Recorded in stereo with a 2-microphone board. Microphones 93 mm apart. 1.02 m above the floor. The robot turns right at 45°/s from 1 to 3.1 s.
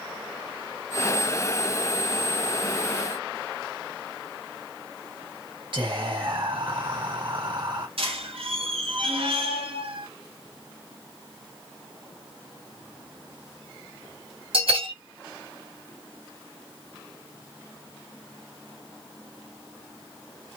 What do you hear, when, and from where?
5.7 s whispering: 60° right (ahead or behind), 1.5 m
8.0 s a squeak: 70° right (ahead or behind), 0.9 m
14.5 s a bell: 75° right (ahead or behind), 1.4 m